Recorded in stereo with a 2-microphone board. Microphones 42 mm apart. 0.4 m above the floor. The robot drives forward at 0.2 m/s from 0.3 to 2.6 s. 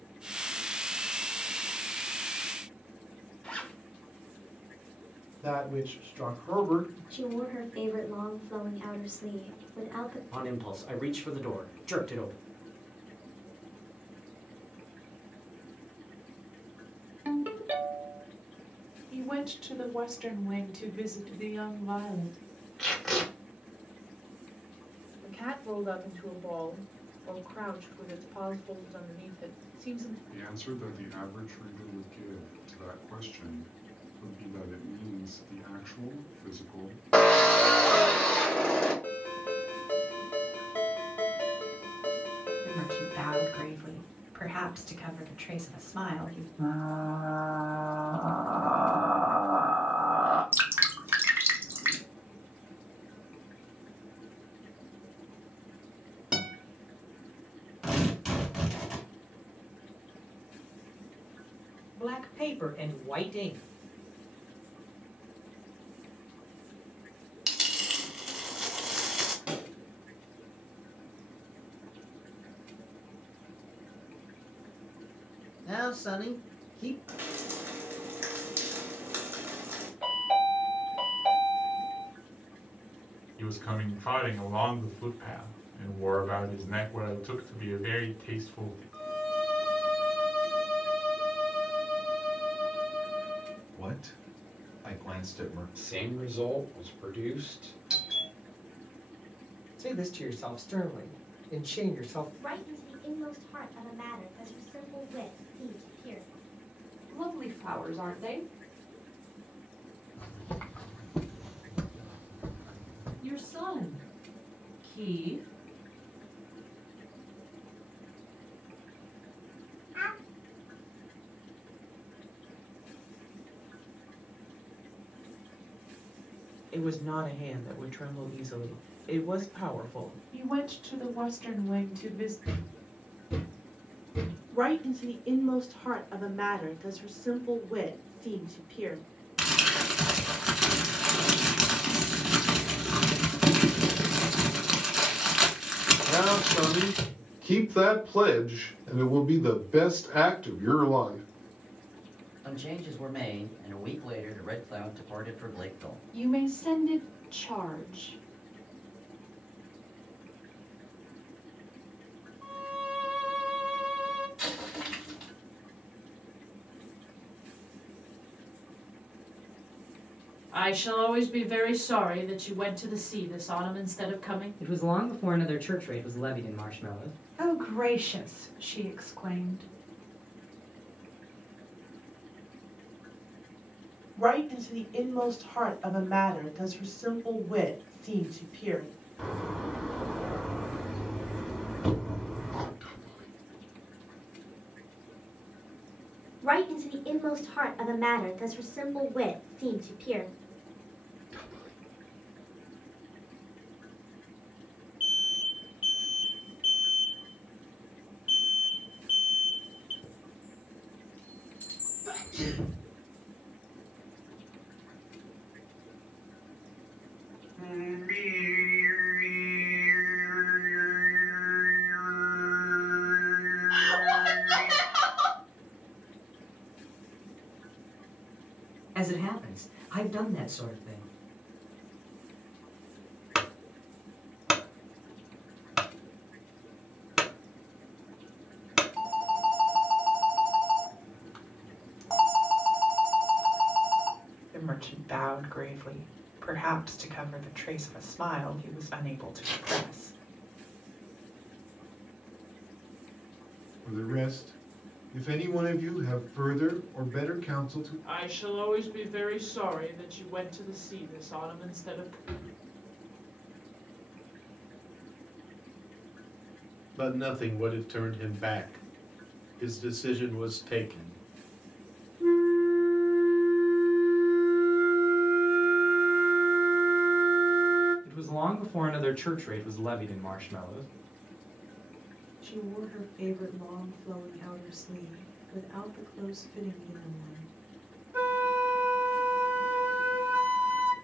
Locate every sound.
3.4 s a zipper: 25° left (ahead or behind), 0.7 m
5.4 s a man speaking: 40° right (ahead or behind), 1.7 m
7.1 s a woman speaking: 35° right (ahead or behind), 1.5 m
10.3 s a man speaking: 5° right (ahead or behind), 0.9 m
17.2 s a ringtone: 55° right (ahead or behind), 0.7 m
19.1 s a woman speaking: 15° right (ahead or behind), 0.8 m
22.8 s tape being pulled: centre (ahead or behind), 1.0 m
25.2 s a woman speaking: 30° right (ahead or behind), 1.0 m
30.3 s a man speaking: 10° left (ahead or behind), 1.5 m
37.1 s a drill: 15° left (ahead or behind), 1.1 m
39.0 s a ringtone: 50° left (ahead or behind), 0.6 m
42.6 s a woman speaking: 15° right (ahead or behind), 1.9 m
46.6 s frying: 40° right (ahead or behind), 1.0 m
50.5 s dripping: 75° right (ahead or behind), 0.6 m
56.3 s a guitar: 20° right (ahead or behind), 0.7 m
57.8 s tearing paper: centre (ahead or behind), 1.9 m
62.0 s a man speaking: 20° left (ahead or behind), 0.8 m
67.5 s a dropped coin: 10° right (ahead or behind), 0.6 m
69.5 s a pop: 30° right (ahead or behind), 0.6 m
75.7 s a man speaking: 20° left (ahead or behind), 1.1 m
77.1 s dripping: 70° right (ahead or behind), 0.6 m
80.0 s a chime: 5° right (ahead or behind), 1.4 m
83.4 s a man speaking: 30° left (ahead or behind), 1.3 m
88.9 s a violin: centre (ahead or behind), 0.8 m
93.8 s a man speaking: 10° right (ahead or behind), 1.4 m
95.8 s a man speaking: 35° right (ahead or behind), 1.3 m
97.9 s a doorbell: 20° right (ahead or behind), 1.6 m
99.8 s a man speaking: 5° right (ahead or behind), 0.9 m
102.4 s a woman speaking: 5° right (ahead or behind), 1.9 m
107.1 s a woman speaking: 50° right (ahead or behind), 1.5 m
110.2 s footsteps: 50° left (ahead or behind), 0.9 m; by 113.1 s 70° right (ahead or behind), 1.0 m
113.2 s a woman speaking: 60° right (ahead or behind), 1.7 m
119.9 s a child speaking: 45° right (ahead or behind), 1.2 m
126.7 s a woman speaking: 5° left (ahead or behind), 1.0 m
130.3 s a woman speaking: 20° right (ahead or behind), 1.6 m
132.4 s a thud: 5° right (ahead or behind), 1.3 m
134.5 s a woman speaking: 20° right (ahead or behind), 0.8 m
139.4 s crumpling: 10° right (ahead or behind), 0.7 m
146.1 s a man speaking: 30° right (ahead or behind), 1.4 m
152.4 s a man speaking: 5° right (ahead or behind), 1.8 m
156.1 s a woman speaking: 15° left (ahead or behind), 0.8 m
162.4 s a violin: 30° right (ahead or behind), 0.8 m
164.4 s an explosion: 10° right (ahead or behind), 1.5 m
170.5 s a woman speaking: 15° right (ahead or behind), 1.5 m
174.6 s a man speaking: 30° left (ahead or behind), 0.8 m
177.4 s a woman speaking: 35° right (ahead or behind), 1.3 m
184.2 s a woman speaking: centre (ahead or behind), 1.6 m
189.2 s a door slam: centre (ahead or behind), 0.8 m
192.8 s whispering: centre (ahead or behind), 1.9 m
196.4 s a woman speaking: 20° right (ahead or behind), 1.1 m
201.3 s whispering: 40° right (ahead or behind), 1.3 m
205.0 s an alarm: 45° right (ahead or behind), 0.8 m
210.0 s a chime: 50° left (ahead or behind), 1.3 m
212.1 s a sneeze: 25° right (ahead or behind), 1.6 m
217.6 s singing: 10° right (ahead or behind), 1.6 m
223.7 s laughter: 15° right (ahead or behind), 1.9 m
228.9 s a man speaking: 50° right (ahead or behind), 1.7 m
233.3 s a clunk: 10° right (ahead or behind), 0.6 m
239.0 s a phone ringing: 5° left (ahead or behind), 0.9 m
244.5 s a woman speaking: 5° left (ahead or behind), 1.5 m
249.4 s tape being pulled: 5° right (ahead or behind), 1.5 m
253.8 s a man speaking: 10° right (ahead or behind), 1.9 m
258.1 s a woman speaking: 20° right (ahead or behind), 0.9 m
262.3 s a drawer: 45° right (ahead or behind), 1.1 m
267.0 s a man speaking: 10° right (ahead or behind), 0.8 m
272.2 s a flute: 70° right (ahead or behind), 0.7 m
278.1 s a man speaking: 30° left (ahead or behind), 0.8 m
282.4 s a woman speaking: 15° right (ahead or behind), 1.2 m
288.1 s a flute: 60° right (ahead or behind), 0.5 m